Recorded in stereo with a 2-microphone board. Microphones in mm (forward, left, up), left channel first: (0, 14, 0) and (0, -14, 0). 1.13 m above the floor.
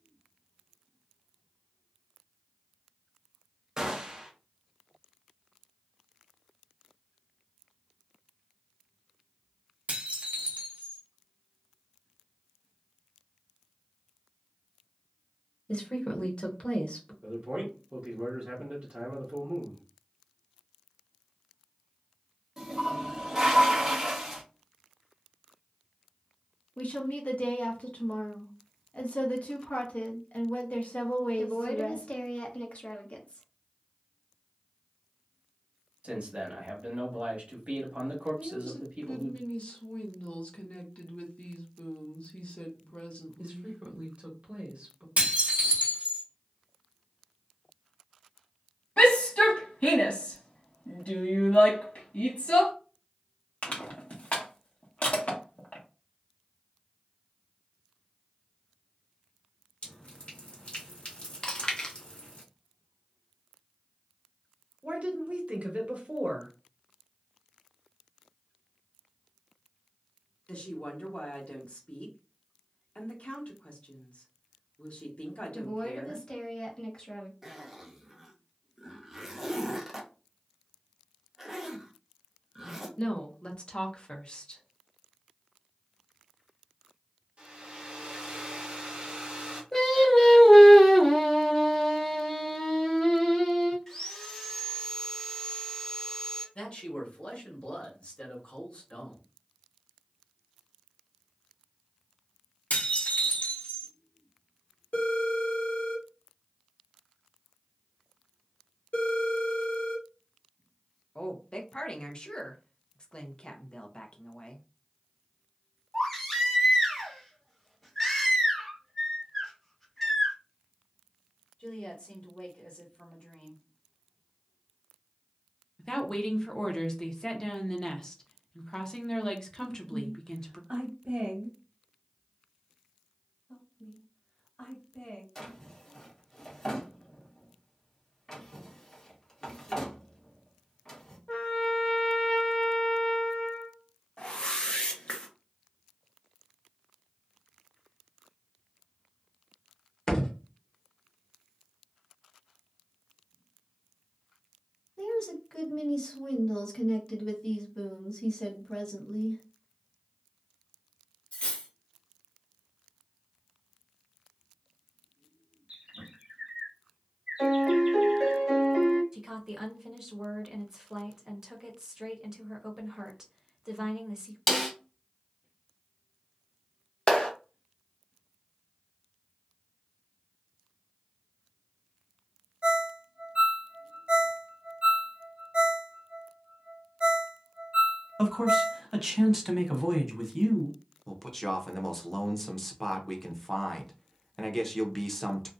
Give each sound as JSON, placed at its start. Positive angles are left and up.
{"t": 3.8, "sound": "a gunshot", "side_deg": -25, "distance_m": 0.6}
{"t": 9.9, "sound": "dishes clattering", "side_deg": -60, "distance_m": 0.6}
{"t": 15.7, "sound": "a woman speaking", "side_deg": 40, "distance_m": 0.7}
{"t": 17.2, "sound": "a man speaking", "side_deg": -55, "distance_m": 0.8}
{"t": 22.6, "sound": "a toilet flushing", "side_deg": -15, "distance_m": 0.9}
{"t": 26.8, "sound": "a woman speaking", "side_deg": 60, "distance_m": 0.7}
{"t": 31.4, "sound": "a woman speaking", "side_deg": 60, "distance_m": 0.8}
{"t": 36.0, "sound": "a man speaking", "side_deg": -60, "distance_m": 1.0}
{"t": 38.4, "sound": "a woman speaking", "side_deg": 50, "distance_m": 0.6}
{"t": 43.4, "sound": "a woman speaking", "side_deg": -45, "distance_m": 1.1}
{"t": 45.2, "sound": "dishes clattering", "side_deg": -55, "distance_m": 1.0}
{"t": 49.0, "sound": "a shout", "side_deg": 55, "distance_m": 1.2}
{"t": 53.6, "sound": "crushing", "side_deg": 60, "distance_m": 0.8}
{"t": 59.8, "sound": "dripping", "side_deg": 50, "distance_m": 1.1}
{"t": 61.4, "sound": "chewing", "side_deg": 30, "distance_m": 0.6}
{"t": 64.8, "sound": "a woman speaking", "side_deg": -65, "distance_m": 0.9}
{"t": 70.5, "sound": "a woman speaking", "side_deg": 55, "distance_m": 0.9}
{"t": 75.5, "sound": "a woman speaking", "side_deg": 30, "distance_m": 1.1}
{"t": 77.4, "sound": "a zipper", "side_deg": -15, "distance_m": 0.7}
{"t": 83.0, "sound": "a woman speaking", "side_deg": 40, "distance_m": 0.6}
{"t": 87.4, "sound": "a hair dryer", "side_deg": -45, "distance_m": 1.0}
{"t": 89.7, "sound": "singing", "side_deg": 10, "distance_m": 0.7}
{"t": 93.9, "sound": "sawing", "side_deg": 20, "distance_m": 0.8}
{"t": 96.5, "sound": "a man speaking", "side_deg": 45, "distance_m": 1.0}
{"t": 102.7, "sound": "dishes clattering", "side_deg": 65, "distance_m": 0.8}
{"t": 104.9, "sound": "a phone ringing", "side_deg": 50, "distance_m": 1.0}
{"t": 111.2, "sound": "a woman speaking", "side_deg": 35, "distance_m": 0.5}
{"t": 115.9, "sound": "a baby crying", "side_deg": 10, "distance_m": 0.8}
{"t": 121.6, "sound": "a woman speaking", "side_deg": 55, "distance_m": 1.0}
{"t": 125.8, "sound": "a woman speaking", "side_deg": 20, "distance_m": 0.6}
{"t": 129.6, "sound": "a woman speaking", "side_deg": -55, "distance_m": 1.1}
{"t": 133.5, "sound": "a woman speaking", "side_deg": 45, "distance_m": 1.4}
{"t": 135.3, "sound": "a drawer", "side_deg": 20, "distance_m": 0.8}
{"t": 141.3, "sound": "a trumpet", "side_deg": 50, "distance_m": 1.2}
{"t": 144.2, "sound": "a whoosh", "side_deg": 40, "distance_m": 0.7}
{"t": 150.1, "sound": "a thud", "side_deg": 20, "distance_m": 0.7}
{"t": 155.0, "sound": "a woman speaking", "side_deg": 20, "distance_m": 0.9}
{"t": 161.3, "sound": "cutlery clinking", "side_deg": 50, "distance_m": 0.7}
{"t": 165.7, "sound": "a bird", "side_deg": -40, "distance_m": 0.8}
{"t": 167.4, "sound": "a piano", "side_deg": 10, "distance_m": 1.0}
{"t": 169.1, "sound": "a woman speaking", "side_deg": -25, "distance_m": 0.7}
{"t": 174.5, "sound": "a snare drum", "side_deg": 0, "distance_m": 0.8}
{"t": 177.1, "sound": "a clap", "side_deg": 35, "distance_m": 0.7}
{"t": 182.6, "sound": "a ringtone", "side_deg": -45, "distance_m": 0.8}
{"t": 188.2, "sound": "a man speaking", "side_deg": -10, "distance_m": 0.7}
{"t": 191.1, "sound": "a man speaking", "side_deg": 5, "distance_m": 0.6}